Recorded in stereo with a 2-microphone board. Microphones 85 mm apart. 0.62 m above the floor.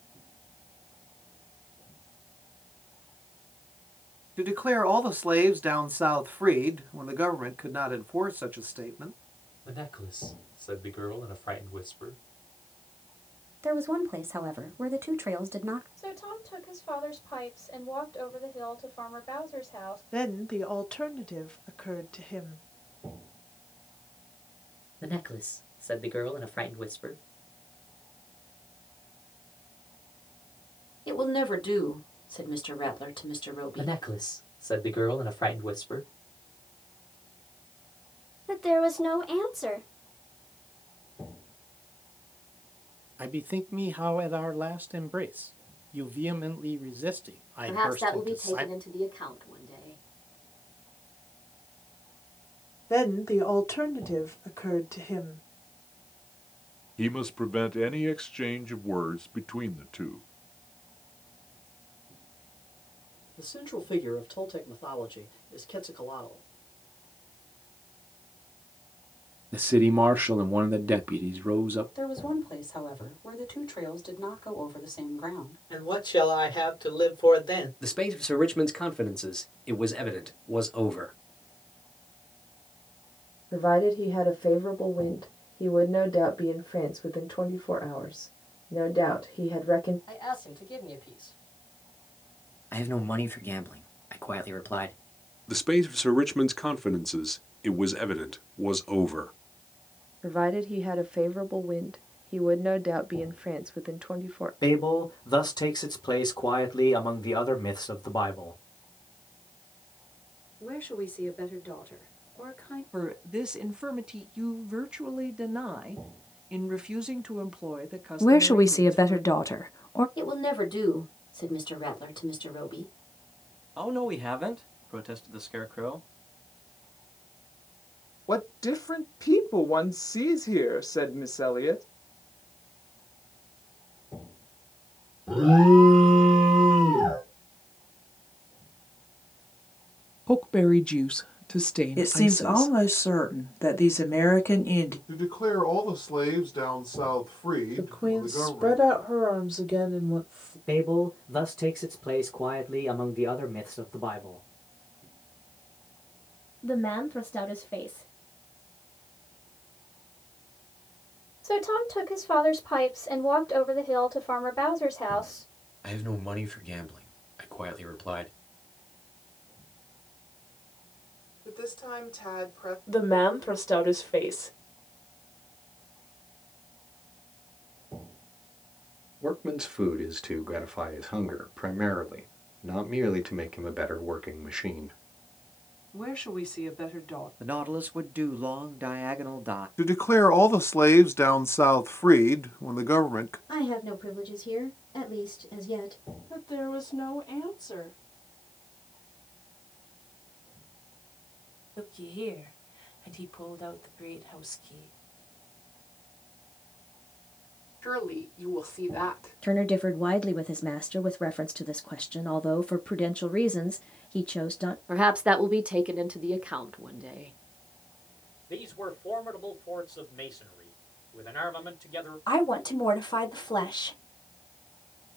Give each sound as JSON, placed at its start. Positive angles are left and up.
{"t": 4.4, "sound": "a man speaking", "side_deg": -20, "distance_m": 1.0}
{"t": 9.7, "sound": "a man speaking", "side_deg": 65, "distance_m": 3.0}
{"t": 13.6, "sound": "a woman speaking", "side_deg": -30, "distance_m": 1.0}
{"t": 16.0, "sound": "a woman speaking", "side_deg": 45, "distance_m": 3.0}
{"t": 20.1, "sound": "a woman speaking", "side_deg": 10, "distance_m": 0.9}
{"t": 25.0, "sound": "a man speaking", "side_deg": 20, "distance_m": 2.5}
{"t": 31.1, "sound": "a woman speaking", "side_deg": 75, "distance_m": 2.5}
{"t": 33.8, "sound": "a man speaking", "side_deg": 50, "distance_m": 1.9}
{"t": 38.5, "sound": "a woman speaking", "side_deg": 0, "distance_m": 1.9}
{"t": 43.2, "sound": "a man speaking", "side_deg": -20, "distance_m": 0.6}
{"t": 47.7, "sound": "a woman speaking", "side_deg": 65, "distance_m": 3.0}
{"t": 52.9, "sound": "a woman speaking", "side_deg": 35, "distance_m": 1.4}
{"t": 57.0, "sound": "a man speaking", "side_deg": 10, "distance_m": 0.6}
{"t": 63.4, "sound": "a man speaking", "side_deg": 65, "distance_m": 2.0}
{"t": 69.5, "sound": "a man speaking", "side_deg": -20, "distance_m": 0.6}
{"t": 72.0, "sound": "a woman speaking", "side_deg": 65, "distance_m": 3.0}
{"t": 75.7, "sound": "a man speaking", "side_deg": 60, "distance_m": 2.5}
{"t": 77.8, "sound": "a man speaking", "side_deg": 10, "distance_m": 1.3}
{"t": 83.5, "sound": "a woman speaking", "side_deg": 60, "distance_m": 1.6}
{"t": 90.1, "sound": "a man speaking", "side_deg": 65, "distance_m": 3.5}
{"t": 92.7, "sound": "a man speaking", "side_deg": 25, "distance_m": 0.9}
{"t": 95.5, "sound": "a man speaking", "side_deg": 5, "distance_m": 0.6}
{"t": 100.2, "sound": "a woman speaking", "side_deg": -10, "distance_m": 0.6}
{"t": 104.6, "sound": "a man speaking", "side_deg": 55, "distance_m": 1.4}
{"t": 110.6, "sound": "a woman speaking", "side_deg": 25, "distance_m": 2.5}
{"t": 112.9, "sound": "a woman speaking", "side_deg": -10, "distance_m": 0.9}
{"t": 118.2, "sound": "a woman speaking", "side_deg": 40, "distance_m": 0.6}
{"t": 120.2, "sound": "a woman speaking", "side_deg": 65, "distance_m": 2.5}
{"t": 123.8, "sound": "a man speaking", "side_deg": -5, "distance_m": 1.1}
{"t": 128.3, "sound": "a woman speaking", "side_deg": 45, "distance_m": 0.9}
{"t": 135.3, "sound": "an alarm", "side_deg": 5, "distance_m": 2.0}
{"t": 140.3, "sound": "a woman speaking", "side_deg": 10, "distance_m": 0.5}
{"t": 142.0, "sound": "a woman speaking", "side_deg": 30, "distance_m": 1.2}
{"t": 145.1, "sound": "a man speaking", "side_deg": 65, "distance_m": 1.6}
{"t": 147.8, "sound": "a woman speaking", "side_deg": 0, "distance_m": 1.9}
{"t": 150.7, "sound": "a man speaking", "side_deg": 10, "distance_m": 1.4}
{"t": 156.6, "sound": "a woman speaking", "side_deg": 25, "distance_m": 1.2}
{"t": 161.4, "sound": "a woman speaking", "side_deg": 45, "distance_m": 2.5}
{"t": 165.8, "sound": "a man speaking", "side_deg": 5, "distance_m": 1.3}
{"t": 171.4, "sound": "a woman speaking", "side_deg": 70, "distance_m": 3.0}
{"t": 172.9, "sound": "a woman speaking", "side_deg": 40, "distance_m": 2.0}
{"t": 179.2, "sound": "a man speaking", "side_deg": -10, "distance_m": 1.1}
{"t": 185.9, "sound": "a woman speaking", "side_deg": 15, "distance_m": 1.9}
{"t": 187.4, "sound": "a man speaking", "side_deg": -20, "distance_m": 0.7}
{"t": 189.8, "sound": "a man speaking", "side_deg": 30, "distance_m": 0.6}
{"t": 193.5, "sound": "a woman speaking", "side_deg": 60, "distance_m": 2.5}
{"t": 196.3, "sound": "a woman speaking", "side_deg": 50, "distance_m": 1.9}
{"t": 201.8, "sound": "a woman speaking", "side_deg": 55, "distance_m": 3.0}
{"t": 207.8, "sound": "a woman speaking", "side_deg": 30, "distance_m": 3.0}
{"t": 209.4, "sound": "a woman speaking", "side_deg": 15, "distance_m": 0.6}
{"t": 214.9, "sound": "a woman speaking", "side_deg": -15, "distance_m": 0.8}
{"t": 218.5, "sound": "a man speaking", "side_deg": 45, "distance_m": 2.5}
{"t": 222.3, "sound": "a woman speaking", "side_deg": 60, "distance_m": 2.0}